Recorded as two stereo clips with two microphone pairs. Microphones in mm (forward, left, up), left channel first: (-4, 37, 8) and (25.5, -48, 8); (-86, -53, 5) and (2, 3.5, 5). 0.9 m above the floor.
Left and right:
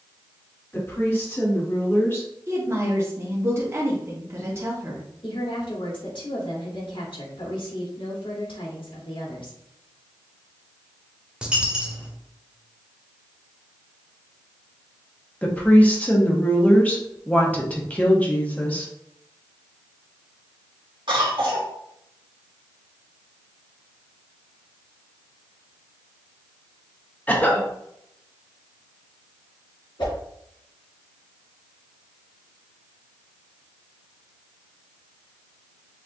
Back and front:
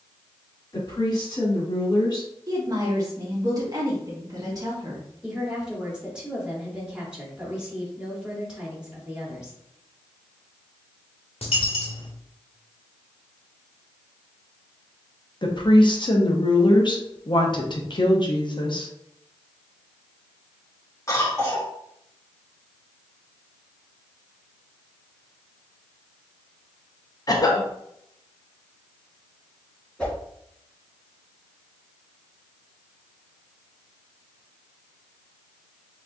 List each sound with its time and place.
0.7 s a woman speaking: 170° left, 2.5 m
2.5 s a woman speaking: 15° right, 1.4 m
5.2 s a woman speaking: 115° left, 2 m
11.4 s a dropped coin: 150° right, 1.4 m
15.4 s a woman speaking: straight behind, 1.2 m
21.1 s a cough: 90° right, 2.0 m
27.3 s a cough: 175° left, 1.1 m
30.0 s a whoosh: 135° left, 2.5 m